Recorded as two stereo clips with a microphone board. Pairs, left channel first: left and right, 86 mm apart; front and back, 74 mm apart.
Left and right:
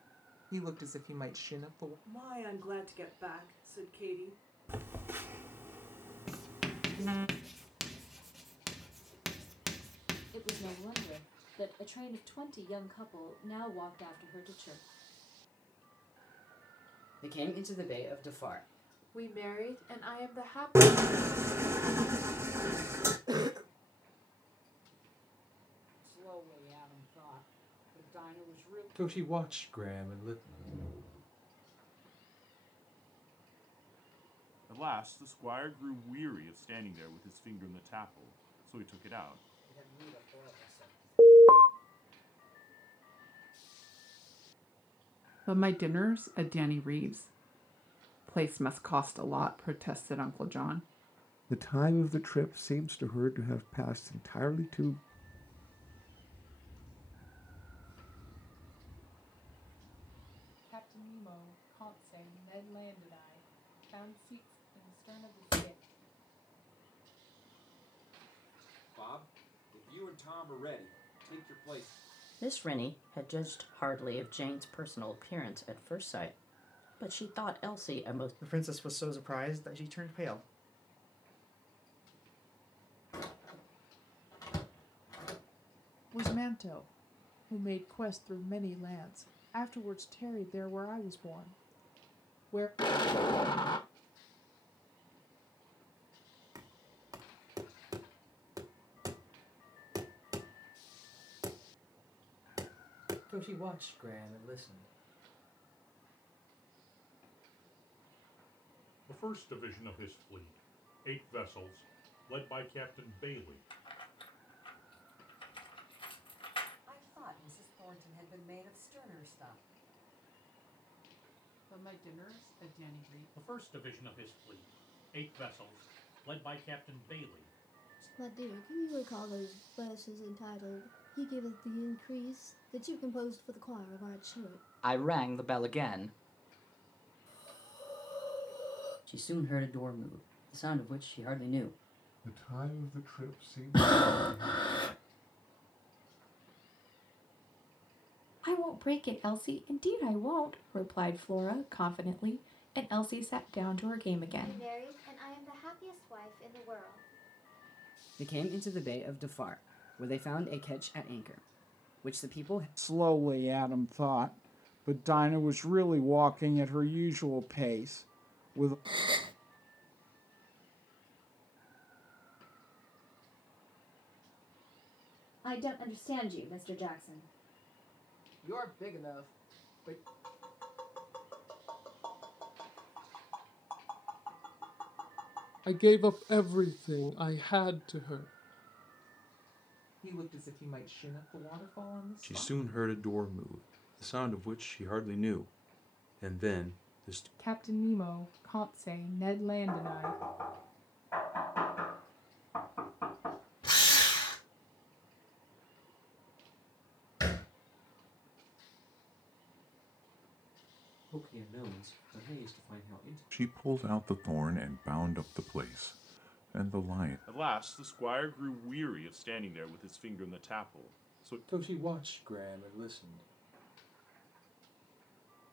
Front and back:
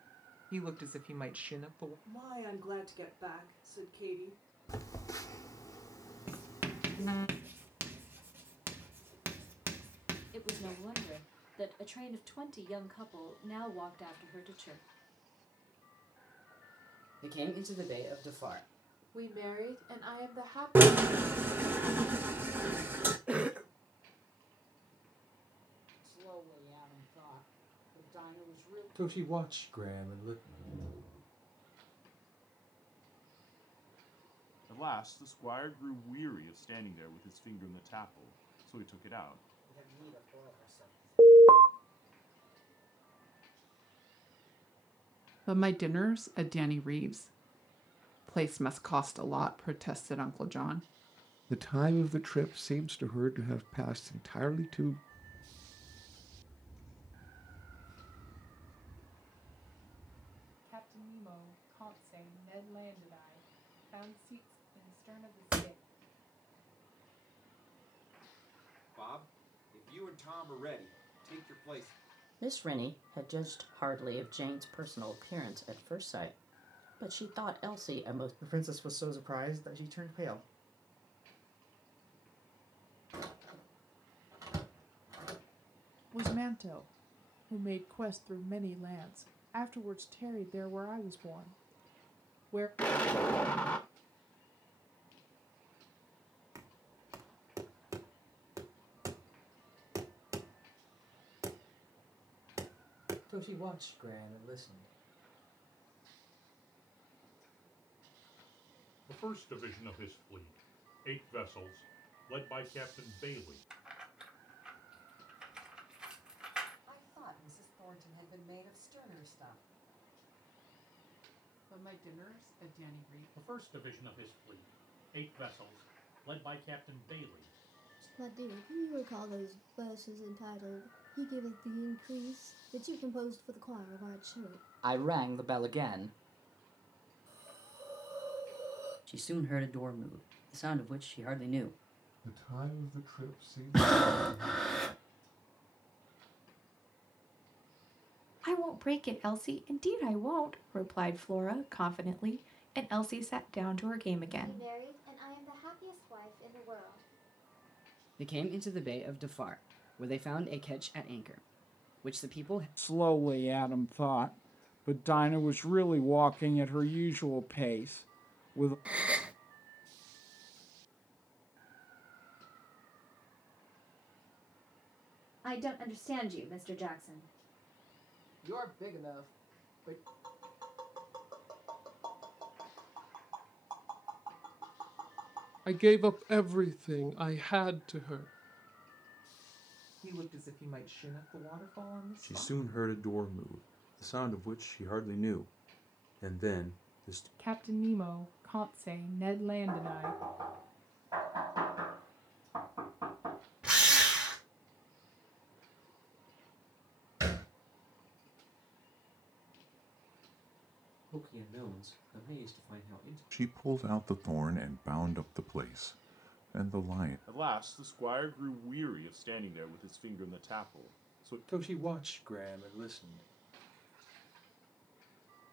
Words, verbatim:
He looked as if he might shin up the wall. "Why, I'm glad to get back," said Katie. It was no wonder that a train of twenty young couple now walked after her to church. They came into the Bay of Dhofar. "We married, and I am the happiest." Slowly, Adam thought. The diner was really... So she watched Graham and looked. At last, the squire grew weary of standing there with his finger in the taffel, so he took it out. "But my dinner's at Danny Reeves. Place must cost a lot," protested Uncle John. The time of the trip seems to her to have passed entirely too... Captain Nemo, Conseil, Ned Land and I found seats in the stern of the ship. "Bob, if you and Tom are ready, take your place." Miss Rennie had judged hardly of Jane's personal appearance at first sight, but she thought Elsie a most... The princess was so surprised that she turned pale. "Was Manto, who made quest through many lands, afterwards tarried there where I was born, where..." So she watched Graham and listened. The first division of his fleet, eight vessels, led by Captain Bailey. "I thought Missus Thornton had been made of sterner stuff." "But my dinner's at Danny Reeves." The first division of his fleet, eight vessels, led by Captain Bailey. "Splendid. You recall those verses entitled, 'He giveth the increase,' that you composed for the choir of our church?" I rang the bell again. She soon heard a door move, the sound of which she hardly knew. The time of the trip seemed... "I won't break it, Elsie. Indeed I won't," replied Flora confidently, and Elsie sat down to her game again. "I'm married, and I am the happiest wife in the world." They came into the Bay of Dhofar, where they found a ketch at anchor, which the people... Slowly, Adam thought, but Dinah was really walking at her usual pace, with... "I don't understand you, Mister Jackson." "You're big enough, but..." "I gave up everything I had to her." He looked as if he might shin up the waterfall on the spot. She soon heard a door move, the sound of which she hardly knew. And then, this... Captain Nemo, Conseil, Ned Land and I... Poking her nose, amazed to find how intimate... She pulled out the thorn and bound up the place. And the lion... At last, the squire grew weary of standing there with his finger in the taffel, so... So she watched Graham and listened.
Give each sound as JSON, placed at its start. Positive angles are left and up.
{"t": 0.5, "sound": "a woman speaking", "azimuth_deg": -115, "distance_m": 1.1}
{"t": 2.0, "sound": "a woman speaking", "azimuth_deg": -155, "distance_m": 4.5}
{"t": 4.7, "sound": "a phone buzzing", "azimuth_deg": -30, "distance_m": 0.7}
{"t": 6.3, "sound": "writing", "azimuth_deg": -175, "distance_m": 0.9}
{"t": 10.3, "sound": "a woman speaking", "azimuth_deg": 95, "distance_m": 2.5}
{"t": 17.2, "sound": "a man speaking", "azimuth_deg": 145, "distance_m": 3.0}
{"t": 19.1, "sound": "a woman speaking", "azimuth_deg": 150, "distance_m": 2.5}
{"t": 20.8, "sound": "a drill", "azimuth_deg": -130, "distance_m": 1.1}
{"t": 23.3, "sound": "a cough", "azimuth_deg": -110, "distance_m": 0.7}
{"t": 26.0, "sound": "a woman speaking", "azimuth_deg": -160, "distance_m": 3.5}
{"t": 28.9, "sound": "a man speaking", "azimuth_deg": -170, "distance_m": 2.5}
{"t": 30.4, "sound": "a whoosh", "azimuth_deg": 175, "distance_m": 3.5}
{"t": 34.7, "sound": "a man speaking", "azimuth_deg": -30, "distance_m": 1.0}
{"t": 39.7, "sound": "a man speaking", "azimuth_deg": 135, "distance_m": 5.0}
{"t": 41.2, "sound": "an alarm", "azimuth_deg": -135, "distance_m": 1.0}
{"t": 45.5, "sound": "a woman speaking", "azimuth_deg": -95, "distance_m": 0.7}
{"t": 51.5, "sound": "a man speaking", "azimuth_deg": 95, "distance_m": 0.5}
{"t": 55.1, "sound": "a camera shutter", "azimuth_deg": 100, "distance_m": 3.0}
{"t": 60.6, "sound": "a woman speaking", "azimuth_deg": 125, "distance_m": 4.0}
{"t": 65.5, "sound": "a door slam", "azimuth_deg": 105, "distance_m": 3.5}
{"t": 69.0, "sound": "a man speaking", "azimuth_deg": 100, "distance_m": 2.5}
{"t": 72.4, "sound": "a woman speaking", "azimuth_deg": 145, "distance_m": 1.3}
{"t": 78.4, "sound": "a man speaking", "azimuth_deg": 180, "distance_m": 1.4}
{"t": 83.1, "sound": "a door slam", "azimuth_deg": 140, "distance_m": 2.5}
{"t": 86.1, "sound": "a woman speaking", "azimuth_deg": 135, "distance_m": 1.1}
{"t": 92.8, "sound": "an explosion", "azimuth_deg": 70, "distance_m": 1.5}
{"t": 96.5, "sound": "knocking", "azimuth_deg": -135, "distance_m": 1.1}
{"t": 103.3, "sound": "a man speaking", "azimuth_deg": -160, "distance_m": 3.0}
{"t": 109.1, "sound": "a man speaking", "azimuth_deg": 70, "distance_m": 1.5}
{"t": 113.7, "sound": "keys jangling", "azimuth_deg": 100, "distance_m": 1.5}
{"t": 116.9, "sound": "a woman speaking", "azimuth_deg": -160, "distance_m": 4.5}
{"t": 121.7, "sound": "a woman speaking", "azimuth_deg": 135, "distance_m": 3.5}
{"t": 123.3, "sound": "a man speaking", "azimuth_deg": 150, "distance_m": 3.5}
{"t": 128.2, "sound": "a woman speaking", "azimuth_deg": 140, "distance_m": 1.4}
{"t": 134.8, "sound": "a man speaking", "azimuth_deg": 170, "distance_m": 1.1}
{"t": 137.3, "sound": "a hiss", "azimuth_deg": 135, "distance_m": 2.0}
{"t": 139.1, "sound": "a man speaking", "azimuth_deg": 90, "distance_m": 1.5}
{"t": 142.2, "sound": "a man speaking", "azimuth_deg": 160, "distance_m": 4.0}
{"t": 143.7, "sound": "breathing", "azimuth_deg": 85, "distance_m": 1.4}
{"t": 148.4, "sound": "a woman speaking", "azimuth_deg": 80, "distance_m": 1.3}
{"t": 154.4, "sound": "a woman speaking", "azimuth_deg": 170, "distance_m": 4.0}
{"t": 158.2, "sound": "a man speaking", "azimuth_deg": 110, "distance_m": 0.7}
{"t": 162.8, "sound": "a woman speaking", "azimuth_deg": -50, "distance_m": 0.6}
{"t": 168.8, "sound": "a gasp", "azimuth_deg": -105, "distance_m": 0.6}
{"t": 175.4, "sound": "a woman speaking", "azimuth_deg": 90, "distance_m": 2.0}
{"t": 178.4, "sound": "a woman speaking", "azimuth_deg": 145, "distance_m": 2.5}
{"t": 180.1, "sound": "tapping", "azimuth_deg": 155, "distance_m": 3.0}
{"t": 185.7, "sound": "a woman speaking", "azimuth_deg": 100, "distance_m": 0.6}
{"t": 190.0, "sound": "a woman speaking", "azimuth_deg": 120, "distance_m": 1.8}
{"t": 192.2, "sound": "a man speaking", "azimuth_deg": 5, "distance_m": 0.8}
{"t": 197.4, "sound": "a woman speaking", "azimuth_deg": 125, "distance_m": 1.1}
{"t": 199.7, "sound": "knocking", "azimuth_deg": 150, "distance_m": 4.0}
{"t": 203.6, "sound": "a drill", "azimuth_deg": 105, "distance_m": 3.0}
{"t": 207.2, "sound": "a thud", "azimuth_deg": 135, "distance_m": 5.0}
{"t": 211.1, "sound": "a man speaking", "azimuth_deg": 145, "distance_m": 4.0}
{"t": 213.3, "sound": "a man speaking", "azimuth_deg": -145, "distance_m": 0.7}
{"t": 217.3, "sound": "a man speaking", "azimuth_deg": -175, "distance_m": 1.0}
{"t": 221.5, "sound": "a man speaking", "azimuth_deg": -95, "distance_m": 1.5}